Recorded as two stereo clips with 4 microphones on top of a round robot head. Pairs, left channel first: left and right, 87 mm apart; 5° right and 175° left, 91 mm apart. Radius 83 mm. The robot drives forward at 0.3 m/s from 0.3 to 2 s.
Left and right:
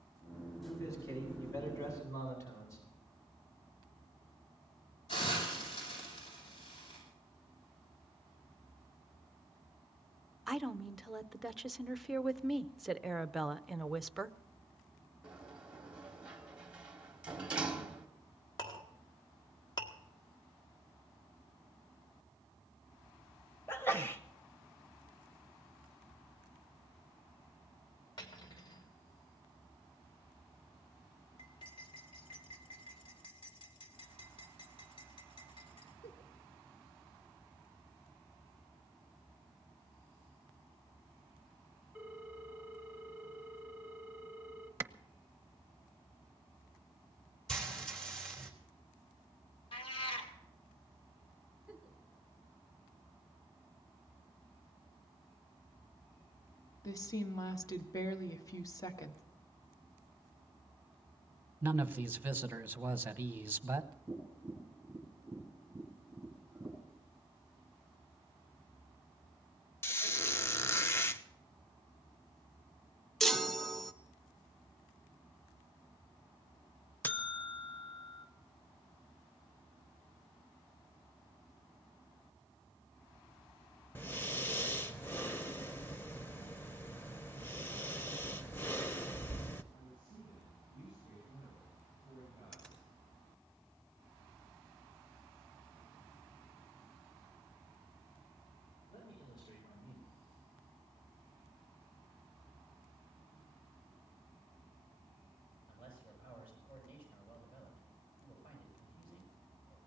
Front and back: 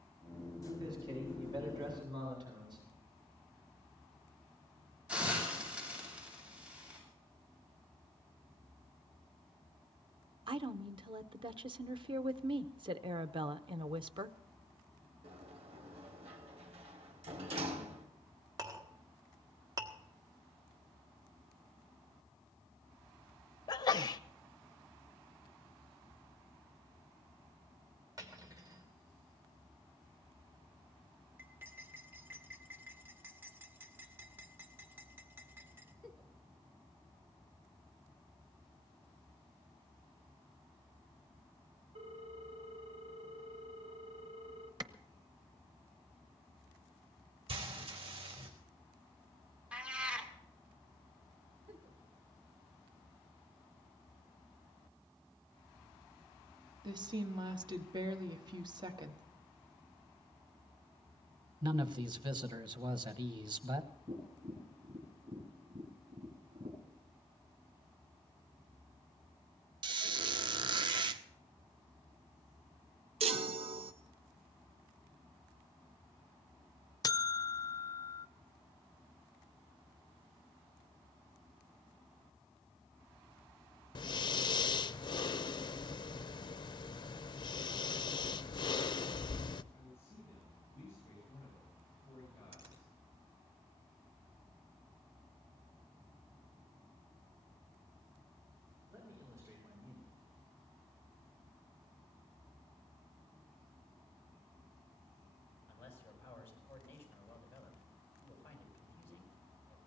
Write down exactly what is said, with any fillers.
Truth is, Kitty, you better dress in monotones. I don't mean to let the Duchess interfere with me, said Arabella in a whisper. This scene lasted barely a few seconds. None of these visitors was at ease, but unless your powers of coordination are well developed, you will find it confusing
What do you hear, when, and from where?
0.7 s a man speaking: 140° left, 7 m; by 2.8 s 145° left, 7.5 m
5.1 s a hiss: 100° left, 8.5 m
10.5 s a woman speaking: straight behind, 0.8 m
15.2 s a sliding door: 165° right, 1.7 m
18.6 s a clink: 130° left, 1.5 m
23.7 s a sneeze: 30° left, 0.9 m
28.2 s cutlery clinking: 125° left, 2.5 m
31.4 s cutlery clinking: 110° left, 1.9 m
36.0 s a giggle: 90° left, 1.8 m
42.0 s a ringtone: 165° right, 1.8 m
44.8 s a clap: 150° right, 0.8 m
47.5 s frying: 175° left, 3.5 m
49.7 s a cat meowing: 100° left, 1.7 m
51.7 s a giggle: 170° right, 2.5 m
56.8 s a woman speaking: 140° left, 1.3 m
61.6 s a man speaking: 155° right, 1.2 m
64.1 s tapping: 165° right, 7.5 m
69.8 s a squeak: 150° left, 0.6 m
73.2 s a chime: 175° left, 0.8 m
77.0 s a buzzer: 25° left, 0.6 m
84.0 s breathing: 25° left, 0.7 m
89.7 s a man speaking: 55° left, 9.5 m
92.5 s a finger snap: 170° left, 9 m
98.9 s a man speaking: 120° left, 6.5 m
105.7 s a man speaking: 55° left, 7.5 m